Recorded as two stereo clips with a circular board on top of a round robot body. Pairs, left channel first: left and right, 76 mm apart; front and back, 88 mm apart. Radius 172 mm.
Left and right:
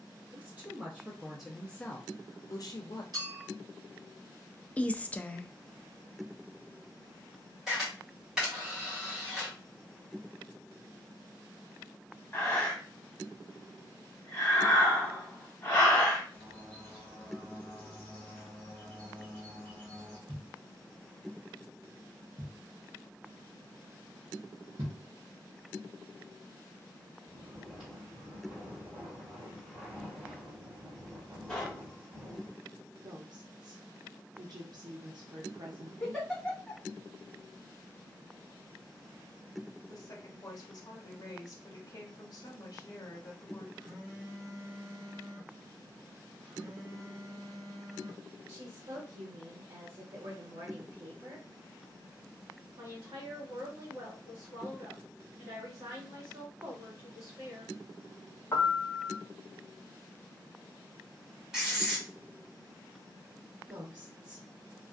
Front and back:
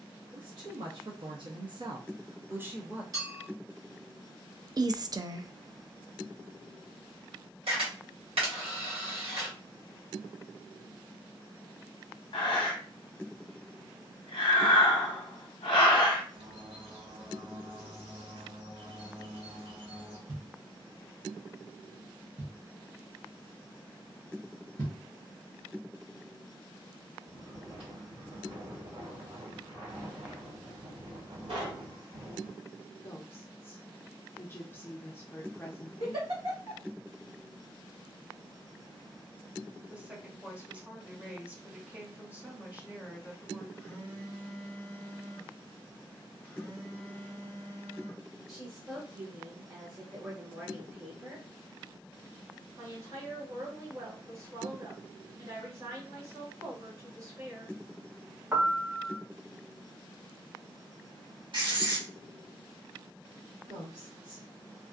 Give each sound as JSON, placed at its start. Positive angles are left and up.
{"t": 0.3, "sound": "a woman speaking", "azimuth_deg": -150, "distance_m": 1.1}
{"t": 3.1, "sound": "a clink", "azimuth_deg": -130, "distance_m": 1.0}
{"t": 4.8, "sound": "a woman speaking", "azimuth_deg": 155, "distance_m": 0.5}
{"t": 7.7, "sound": "a camera shutter", "azimuth_deg": -175, "distance_m": 1.5}
{"t": 12.3, "sound": "breathing", "azimuth_deg": 30, "distance_m": 0.6}
{"t": 16.3, "sound": "a bird", "azimuth_deg": 165, "distance_m": 1.7}
{"t": 20.3, "sound": "a thud", "azimuth_deg": -135, "distance_m": 0.6}
{"t": 27.3, "sound": "snoring", "azimuth_deg": -170, "distance_m": 1.6}
{"t": 31.5, "sound": "knocking", "azimuth_deg": 170, "distance_m": 1.6}
{"t": 33.0, "sound": "a woman speaking", "azimuth_deg": -65, "distance_m": 0.6}
{"t": 36.0, "sound": "a giggle", "azimuth_deg": 165, "distance_m": 1.6}
{"t": 39.9, "sound": "a woman speaking", "azimuth_deg": 110, "distance_m": 1.0}
{"t": 43.8, "sound": "a phone buzzing", "azimuth_deg": -70, "distance_m": 0.8}
{"t": 48.5, "sound": "a woman speaking", "azimuth_deg": -115, "distance_m": 1.0}
{"t": 52.8, "sound": "a woman speaking", "azimuth_deg": -125, "distance_m": 1.4}
{"t": 58.5, "sound": "a piano", "azimuth_deg": 120, "distance_m": 0.6}
{"t": 61.5, "sound": "writing", "azimuth_deg": -175, "distance_m": 1.6}
{"t": 63.7, "sound": "a woman speaking", "azimuth_deg": -145, "distance_m": 1.4}